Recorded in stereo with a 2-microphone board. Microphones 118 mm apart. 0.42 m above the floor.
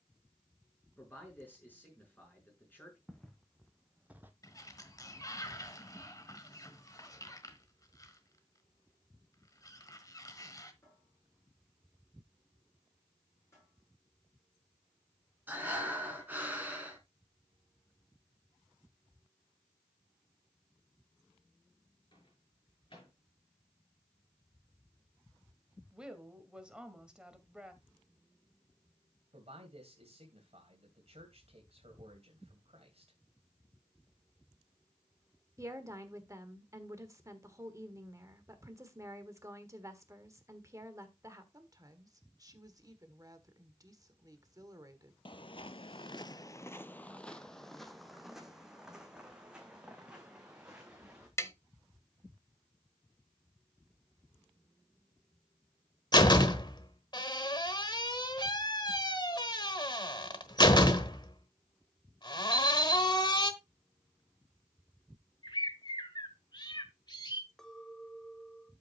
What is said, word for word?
For by this is signified that the church Will was almost out of breath. For by this is signified that the church takes her origin from Christ. Pierre dined with them and would have spent the whole evening there, but Princess Mary was going to Vespers, and Pierre left the house. Sometimes she was even rather indecently exhilarated.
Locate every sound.
1.0 s a man speaking: 15° left (ahead or behind), 5.5 m
3.1 s footsteps: 5° left (ahead or behind), 1.9 m; by 4.3 s 20° right (ahead or behind), 0.8 m
4.4 s a sliding door: 30° left (ahead or behind), 1.2 m
10.8 s a cupboard door: 25° left (ahead or behind), 7 m
15.5 s breathing: 15° right (ahead or behind), 2.5 m
22.1 s a microwave: 45° left (ahead or behind), 5.5 m
25.9 s a woman speaking: 10° right (ahead or behind), 1.6 m
29.3 s a man speaking: 65° right (ahead or behind), 2.5 m
35.6 s a woman speaking: 25° right (ahead or behind), 1.5 m
41.5 s a woman speaking: 30° right (ahead or behind), 1.3 m
45.2 s footsteps: 45° left (ahead or behind), 0.7 m; by 51.3 s 10° right (ahead or behind), 3 m
51.4 s tapping: 25° left (ahead or behind), 0.8 m
56.1 s a door slam: 40° left (ahead or behind), 1.0 m
62.5 s an alarm clock: 45° right (ahead or behind), 4.5 m
65.4 s a bird: 40° left (ahead or behind), 1.4 m
67.6 s a clink: 5° left (ahead or behind), 1.3 m